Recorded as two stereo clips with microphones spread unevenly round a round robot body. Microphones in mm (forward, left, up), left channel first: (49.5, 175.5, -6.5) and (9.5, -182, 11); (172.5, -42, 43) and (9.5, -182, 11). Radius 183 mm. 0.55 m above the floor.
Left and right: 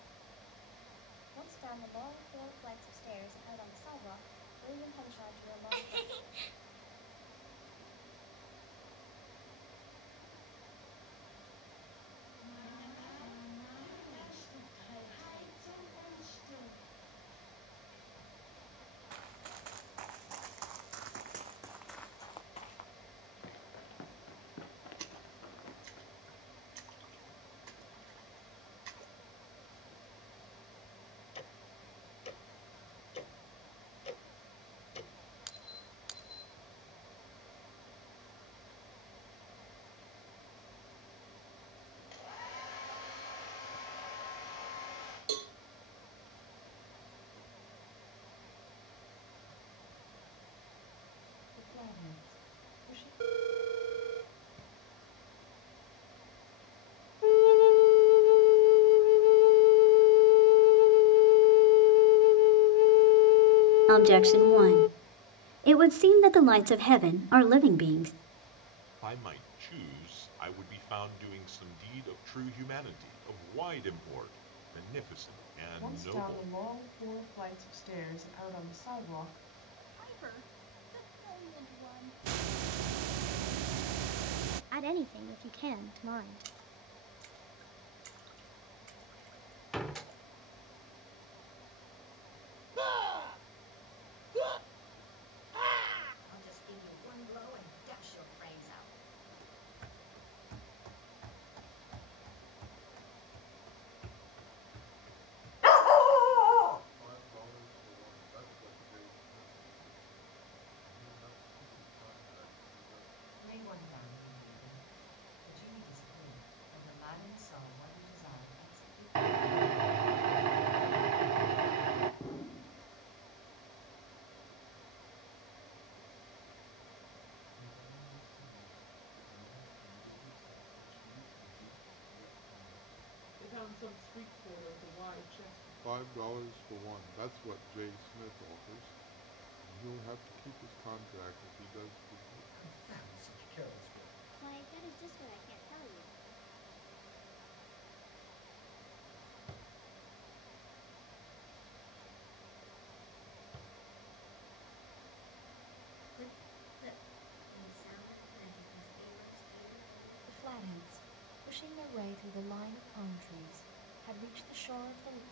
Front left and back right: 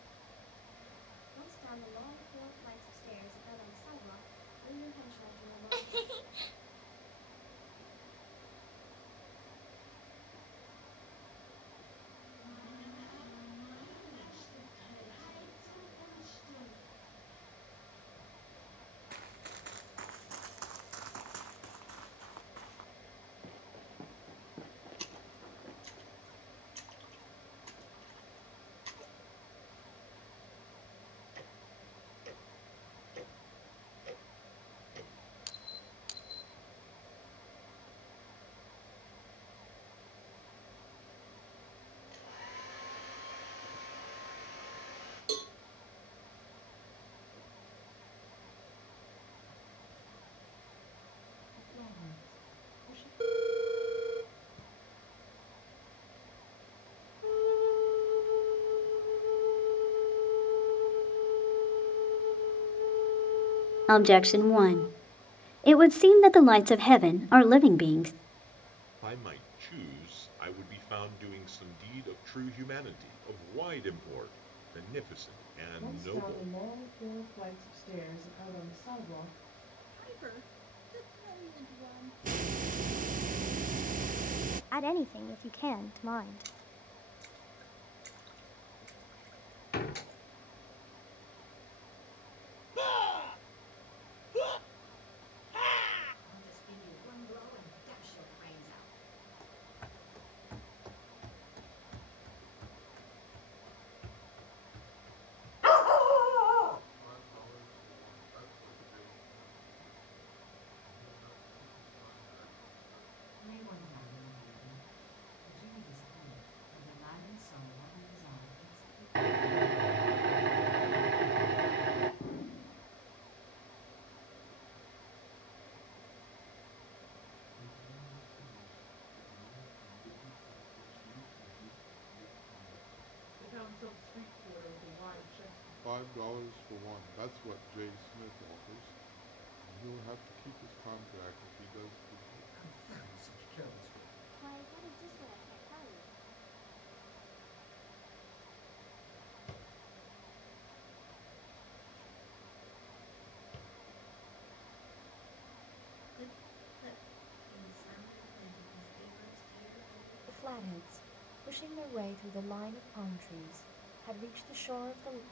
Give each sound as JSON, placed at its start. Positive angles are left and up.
{"t": 1.4, "sound": "a woman speaking", "azimuth_deg": 75, "distance_m": 3.0}
{"t": 5.7, "sound": "a giggle", "azimuth_deg": -85, "distance_m": 1.5}
{"t": 12.2, "sound": "a cupboard door", "azimuth_deg": 85, "distance_m": 9.0}
{"t": 19.1, "sound": "running footsteps", "azimuth_deg": -90, "distance_m": 2.5}
{"t": 25.0, "sound": "a splash", "azimuth_deg": -80, "distance_m": 4.0}
{"t": 31.4, "sound": "ticking", "azimuth_deg": 155, "distance_m": 1.1}
{"t": 35.5, "sound": "a squeak", "azimuth_deg": -10, "distance_m": 2.5}
{"t": 42.1, "sound": "a hair dryer", "azimuth_deg": 105, "distance_m": 8.0}
{"t": 45.3, "sound": "a cowbell", "azimuth_deg": -130, "distance_m": 3.5}
{"t": 51.6, "sound": "a woman speaking", "azimuth_deg": 75, "distance_m": 2.5}
{"t": 53.2, "sound": "a phone ringing", "azimuth_deg": -75, "distance_m": 1.6}
{"t": 54.6, "sound": "a drawer", "azimuth_deg": -25, "distance_m": 2.0}
{"t": 57.2, "sound": "a flute", "azimuth_deg": 90, "distance_m": 0.5}
{"t": 63.9, "sound": "a woman speaking", "azimuth_deg": -50, "distance_m": 1.4}
{"t": 69.0, "sound": "a man speaking", "azimuth_deg": -130, "distance_m": 1.3}
{"t": 75.8, "sound": "a woman speaking", "azimuth_deg": 110, "distance_m": 4.5}
{"t": 79.8, "sound": "a woman speaking", "azimuth_deg": -110, "distance_m": 1.2}
{"t": 82.2, "sound": "a hiss", "azimuth_deg": -85, "distance_m": 0.7}
{"t": 84.7, "sound": "a woman speaking", "azimuth_deg": -45, "distance_m": 0.7}
{"t": 86.4, "sound": "a splash", "azimuth_deg": -100, "distance_m": 2.0}
{"t": 89.7, "sound": "a door slam", "azimuth_deg": -5, "distance_m": 1.3}
{"t": 92.8, "sound": "a scream", "azimuth_deg": -20, "distance_m": 2.5}
{"t": 96.2, "sound": "a man speaking", "azimuth_deg": 80, "distance_m": 6.5}
{"t": 99.4, "sound": "running footsteps", "azimuth_deg": -30, "distance_m": 2.5}
{"t": 105.6, "sound": "a dog barking", "azimuth_deg": 60, "distance_m": 1.5}
{"t": 107.0, "sound": "a man speaking", "azimuth_deg": -175, "distance_m": 6.5}
{"t": 113.4, "sound": "a woman speaking", "azimuth_deg": 90, "distance_m": 7.0}
{"t": 119.2, "sound": "a drill", "azimuth_deg": -140, "distance_m": 1.6}
{"t": 122.2, "sound": "an explosion", "azimuth_deg": 15, "distance_m": 1.1}
{"t": 127.6, "sound": "a man speaking", "azimuth_deg": 95, "distance_m": 9.0}
{"t": 133.4, "sound": "a woman speaking", "azimuth_deg": 155, "distance_m": 6.5}
{"t": 135.8, "sound": "a man speaking", "azimuth_deg": -160, "distance_m": 0.9}
{"t": 142.5, "sound": "a man speaking", "azimuth_deg": 55, "distance_m": 7.0}
{"t": 144.4, "sound": "a woman speaking", "azimuth_deg": 150, "distance_m": 1.0}
{"t": 149.5, "sound": "a drawer", "azimuth_deg": -20, "distance_m": 1.9}
{"t": 156.2, "sound": "a woman speaking", "azimuth_deg": 45, "distance_m": 8.5}
{"t": 160.3, "sound": "a woman speaking", "azimuth_deg": -60, "distance_m": 2.5}